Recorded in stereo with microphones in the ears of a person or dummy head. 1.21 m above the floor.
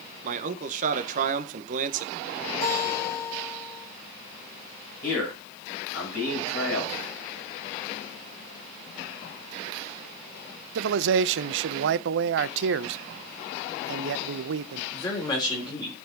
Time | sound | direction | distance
0.2 | a man speaking | 45° right (ahead or behind) | 1.0 m
2.6 | a guitar | 55° left (ahead or behind) | 7 m
5.0 | a man speaking | 55° left (ahead or behind) | 8.5 m
10.8 | a man speaking | 70° right (ahead or behind) | 0.5 m
14.9 | a woman speaking | 25° left (ahead or behind) | 3.5 m